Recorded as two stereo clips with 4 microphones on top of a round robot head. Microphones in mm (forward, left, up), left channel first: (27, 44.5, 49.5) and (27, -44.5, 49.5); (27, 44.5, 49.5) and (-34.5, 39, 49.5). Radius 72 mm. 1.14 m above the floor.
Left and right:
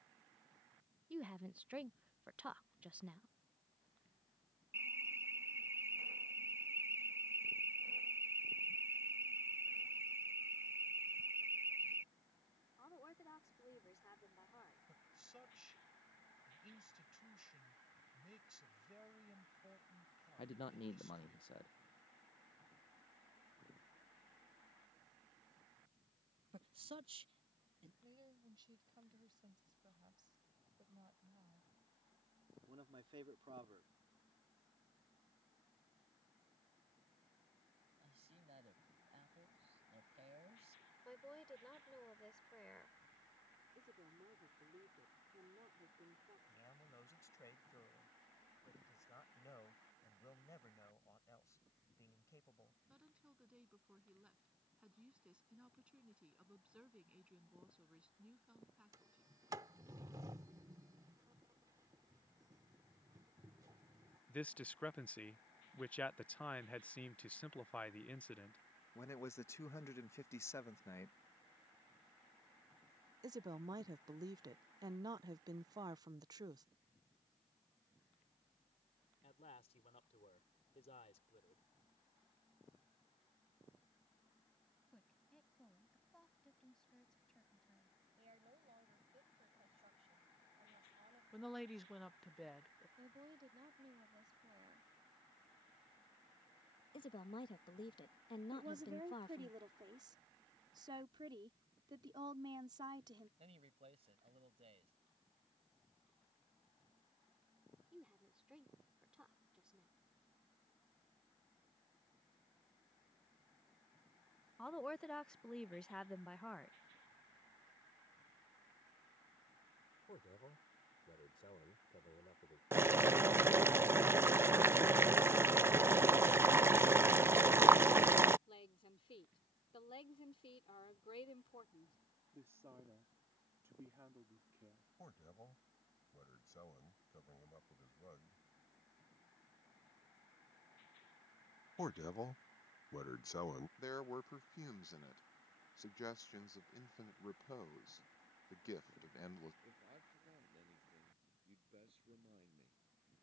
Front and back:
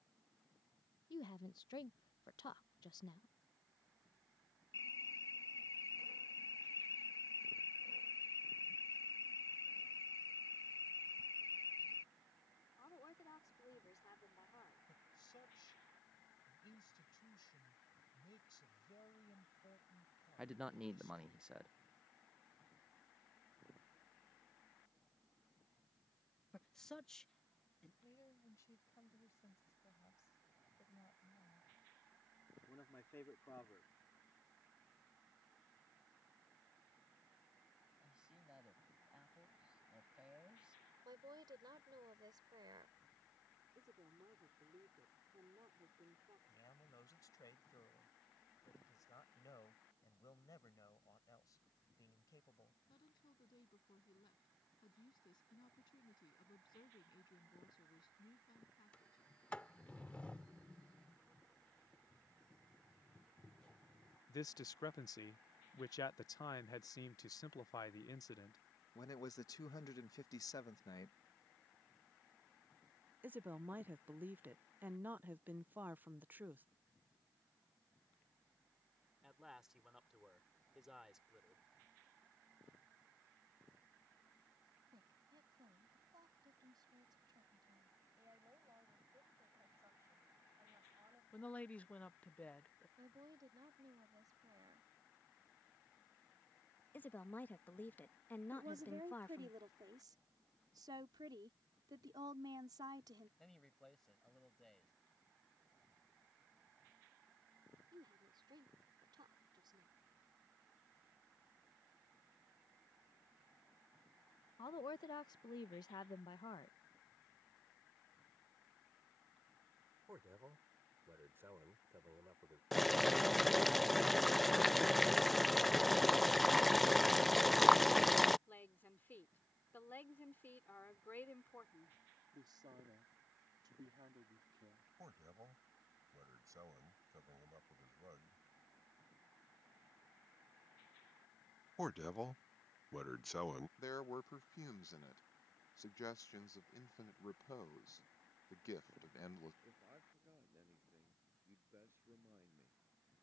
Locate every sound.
1.1 s a woman speaking: 15° right
4.7 s an alarm: 30° right
12.8 s a woman speaking: 35° left
14.9 s a man speaking: 10° right
20.4 s a man speaking: 105° left
26.5 s a man speaking: 80° right
28.0 s a woman speaking: 50° right
32.6 s a man speaking: 60° right
38.0 s a man speaking: 95° right
41.0 s a woman speaking: 175° left
43.8 s a woman speaking: 130° right
46.5 s a man speaking: 35° left
52.9 s a woman speaking: 10° right
58.9 s a sliding door: 65° right
64.3 s a man speaking: 15° left
69.0 s a man speaking: 30° left
73.2 s a woman speaking: 120° right
79.2 s a man speaking: 100° left
84.9 s a woman speaking: 175° left
88.2 s a woman speaking: 115° right
91.3 s a woman speaking: straight ahead
93.0 s a woman speaking: 140° right
96.9 s a woman speaking: 65° left
98.5 s a woman speaking: 140° right
103.4 s a man speaking: 80° right
107.9 s a woman speaking: 170° right
114.6 s a woman speaking: 10° left
120.1 s a man speaking: 130° left
122.7 s boiling: 80° right
128.5 s a woman speaking: 65° left
132.3 s a woman speaking: 160° right
135.0 s a man speaking: 150° left
141.8 s a man speaking: 90° left
143.8 s a man speaking: 40° left
149.6 s a man speaking: 110° right